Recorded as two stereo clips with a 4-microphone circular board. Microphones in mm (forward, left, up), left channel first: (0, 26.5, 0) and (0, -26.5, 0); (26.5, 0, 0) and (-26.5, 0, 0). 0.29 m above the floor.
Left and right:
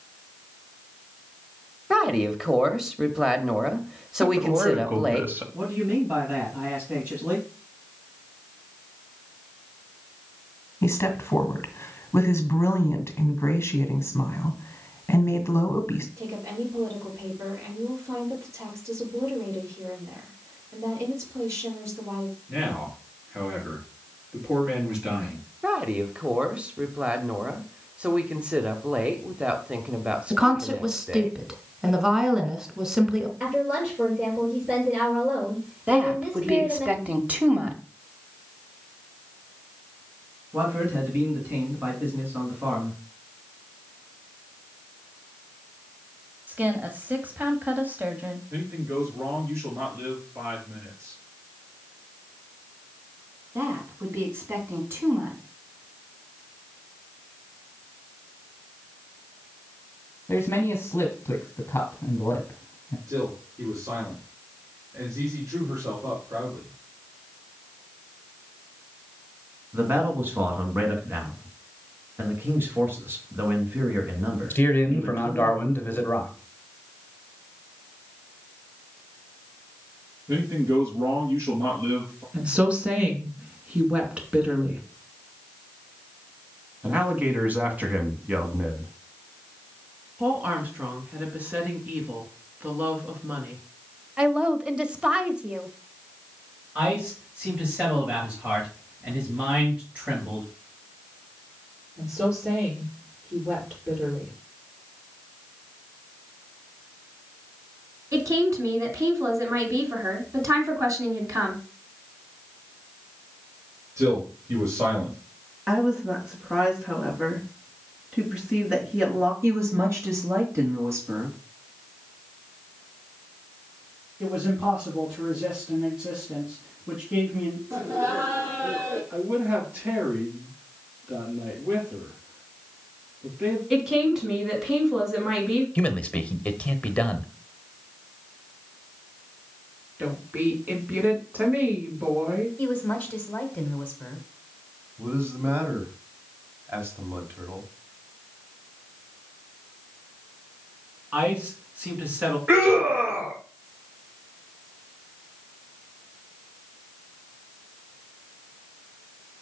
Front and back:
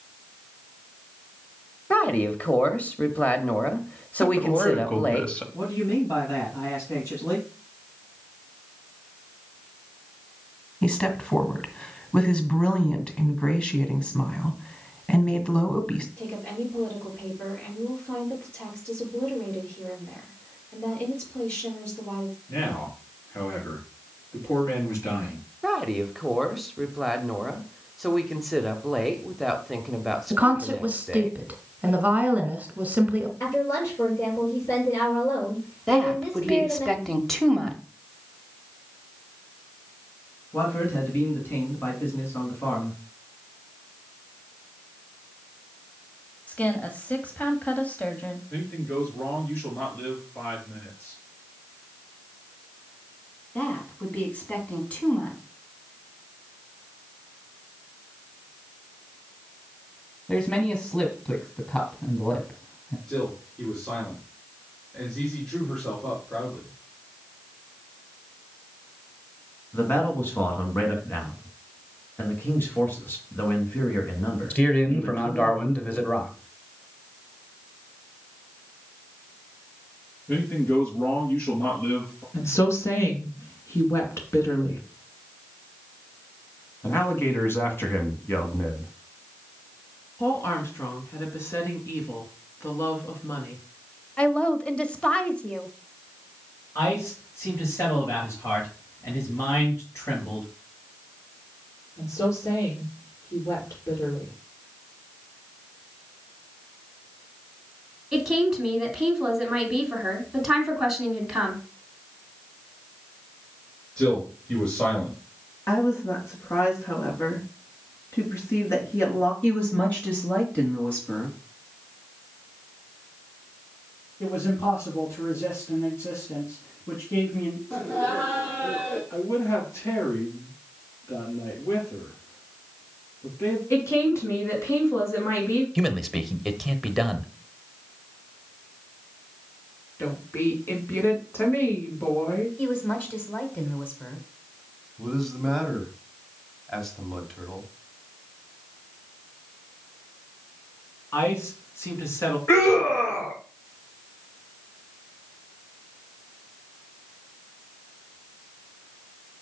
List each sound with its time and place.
1.9 s a woman speaking: 15° right, 1.0 m
4.2 s a man speaking: 60° right, 1.3 m
5.5 s a man speaking: 30° right, 5.5 m
10.8 s a woman speaking: 60° left, 1.7 m
16.2 s a woman speaking: 65° right, 4.5 m
22.5 s a man speaking: 20° right, 4.5 m
25.6 s a woman speaking: 95° right, 1.0 m
30.3 s a woman speaking: 160° right, 1.6 m
33.4 s a woman speaking: 30° right, 5 m
35.9 s a woman speaking: 80° right, 1.3 m
40.5 s a man speaking: 45° right, 3.5 m
46.5 s a woman speaking: 50° right, 1.4 m
48.5 s a man speaking: 55° right, 5 m
53.5 s a woman speaking: 60° right, 2.5 m
60.3 s a man speaking: 65° left, 1.6 m
63.1 s a man speaking: 75° right, 3.5 m
69.7 s a man speaking: 45° right, 2.5 m
74.5 s a man speaking: 45° left, 1.8 m
80.3 s a man speaking: 50° right, 4.5 m
82.3 s a woman speaking: 25° right, 2.5 m
86.8 s a man speaking: 35° right, 2.0 m
90.2 s a woman speaking: 30° right, 3 m
94.2 s a woman speaking: 40° right, 1.0 m
96.8 s a man speaking: 25° right, 5.5 m
102.0 s a woman speaking: 20° right, 5 m
108.1 s a woman speaking: 100° right, 3 m
114.0 s a man speaking: 75° right, 4 m
115.7 s a woman speaking: 20° right, 4.5 m
119.4 s a woman speaking: 60° right, 4 m
124.2 s a man speaking: 20° right, 3 m
127.7 s laughter: 60° right, 2.5 m
129.1 s a man speaking: 30° right, 5 m
133.7 s a woman speaking: 10° right, 3 m
135.8 s a man speaking: 90° left, 1.0 m
140.0 s a woman speaking: 40° right, 2.5 m
142.6 s a woman speaking: 35° left, 2 m
145.0 s a man speaking: 85° right, 2 m
151.1 s a man speaking: 30° right, 3 m
152.5 s a scream: 35° right, 5 m